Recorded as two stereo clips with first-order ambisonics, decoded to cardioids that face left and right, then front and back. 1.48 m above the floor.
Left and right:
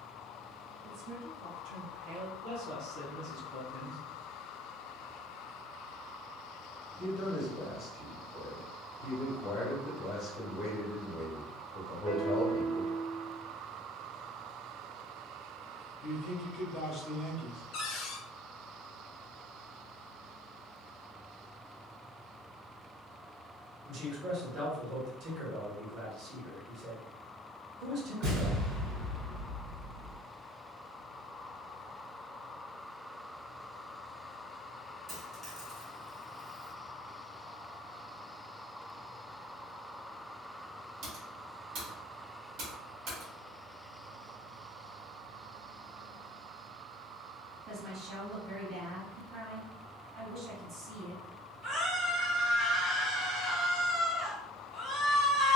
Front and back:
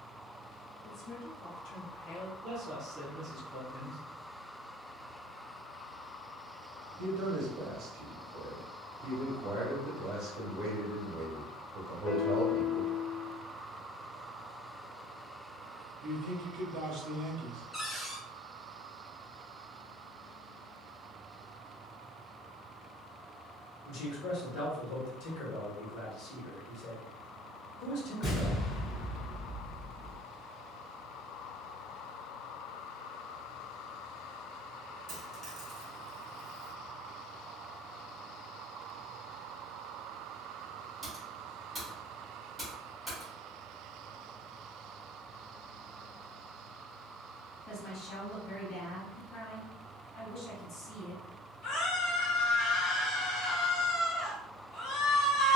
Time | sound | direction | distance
0.8 | a woman speaking | 50° right | 0.9 m
2.4 | a man speaking | 105° right | 1.4 m
7.0 | a man speaking | 140° left | 1.0 m
12.1 | a piano | 45° right | 1.6 m
16.0 | a man speaking | 145° left | 1.0 m
17.7 | a cupboard door | 85° left | 0.6 m
23.9 | a man speaking | 35° right | 1.2 m
28.2 | an explosion | 60° right | 1.4 m
35.1 | a dropped coin | 145° right | 1.2 m
41.0 | typing on a keyboard | 95° right | 1.5 m
47.7 | a woman speaking | 40° right | 1.8 m
51.6 | a scream | 35° right | 1.4 m